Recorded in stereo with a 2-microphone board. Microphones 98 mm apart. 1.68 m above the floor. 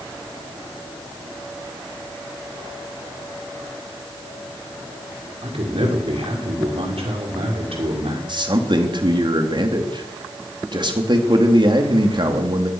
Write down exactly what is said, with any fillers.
I could never be happy with one child married to a man. Something to your advantage. Just what they put in the Agnew column when the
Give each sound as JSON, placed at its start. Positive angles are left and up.
{"t": 5.4, "sound": "a man speaking", "side_deg": -80, "distance_m": 6.5}
{"t": 8.3, "sound": "a man speaking", "side_deg": -55, "distance_m": 3.5}